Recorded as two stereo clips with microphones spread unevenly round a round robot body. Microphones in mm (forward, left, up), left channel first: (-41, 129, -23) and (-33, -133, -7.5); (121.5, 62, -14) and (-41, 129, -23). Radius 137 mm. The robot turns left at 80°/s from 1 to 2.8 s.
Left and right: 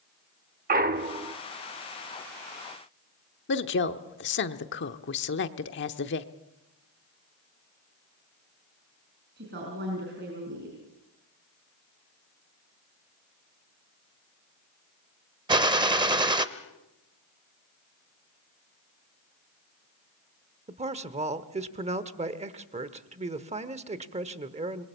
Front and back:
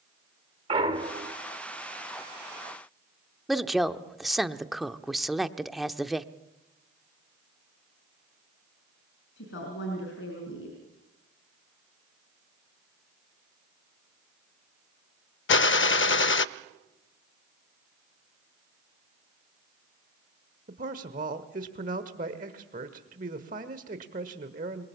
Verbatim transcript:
Little Joe, the son of the cook, was selected as the victim. She felt wonderfully relieved. The Parsifal is pronounced by experts to be the finest expression of Aaron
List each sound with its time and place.
0.7 s a clunk: 140° right, 1.0 m; by 1.4 s 170° right, 1.0 m
3.5 s a woman speaking: 70° left, 0.9 m
9.4 s a woman speaking: 35° right, 5 m
15.5 s a gunshot: 15° right, 0.5 m
20.7 s a man speaking: 155° right, 1.3 m